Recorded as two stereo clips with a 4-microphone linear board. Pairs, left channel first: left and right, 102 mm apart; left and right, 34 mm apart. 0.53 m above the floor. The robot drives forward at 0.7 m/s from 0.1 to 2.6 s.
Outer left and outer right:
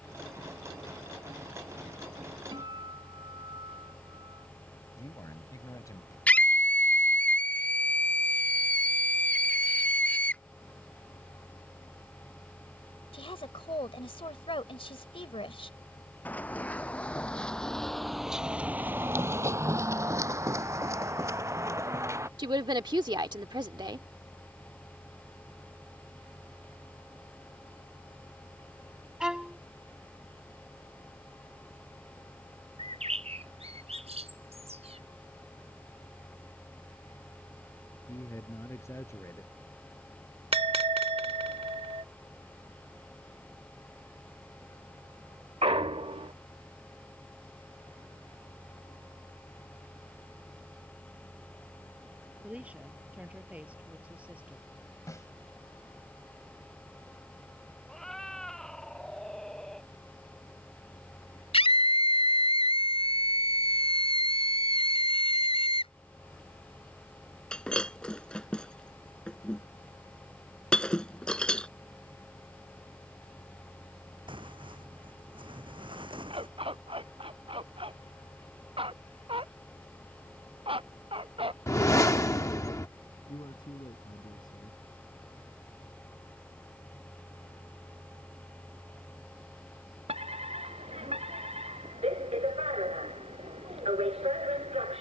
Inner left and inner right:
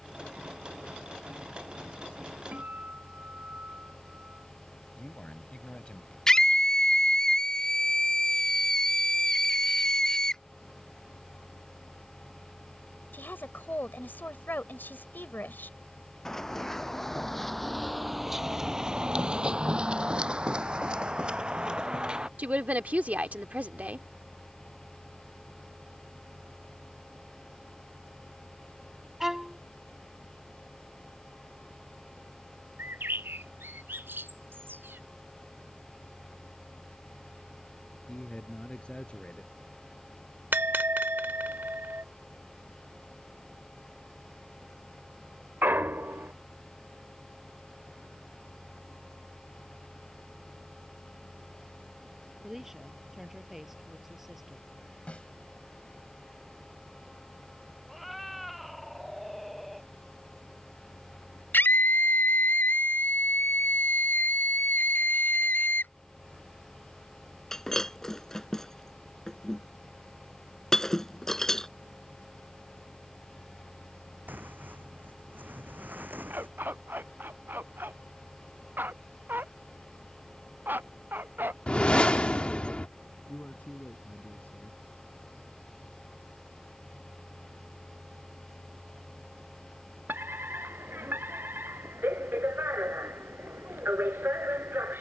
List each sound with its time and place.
2.5 s a guitar: 50° right (ahead or behind)
5.0 s a man speaking: 35° left (ahead or behind)
6.3 s a scream: 15° left (ahead or behind)
13.1 s a woman speaking: 65° left (ahead or behind)
16.2 s running footsteps: 15° left (ahead or behind); by 22.3 s 30° right (ahead or behind)
22.4 s a woman speaking: 45° right (ahead or behind)
29.2 s a violin: 10° right (ahead or behind)
32.8 s a bird: 80° right
38.1 s a man speaking: 25° left (ahead or behind)
40.5 s a bell: 70° right (ahead or behind)
45.6 s a clunk: 75° right (ahead or behind)
52.4 s a woman speaking: 10° right (ahead or behind)
55.1 s a snare drum: 35° left (ahead or behind)
57.9 s a cat meowing: 5° left (ahead or behind)
61.5 s a scream: 70° left (ahead or behind)
67.5 s breaking glass: 10° left (ahead or behind)
74.3 s tearing paper: 55° right (ahead or behind)
76.3 s a dog barking: 60° right (ahead or behind)
81.7 s a whoosh: 30° left (ahead or behind)
83.3 s a man speaking: 45° left (ahead or behind)
90.1 s a fire alarm: 80° right